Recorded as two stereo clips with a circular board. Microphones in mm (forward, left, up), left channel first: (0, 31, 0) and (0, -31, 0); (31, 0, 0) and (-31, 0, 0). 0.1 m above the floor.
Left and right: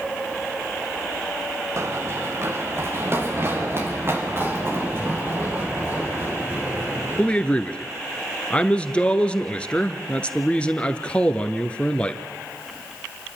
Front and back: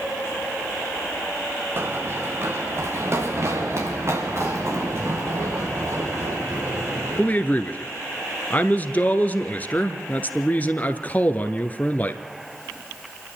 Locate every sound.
1.8 s running footsteps: 130° right, 1.9 m; by 7.3 s 145° right, 10.5 m
7.2 s a man speaking: 35° left, 1.3 m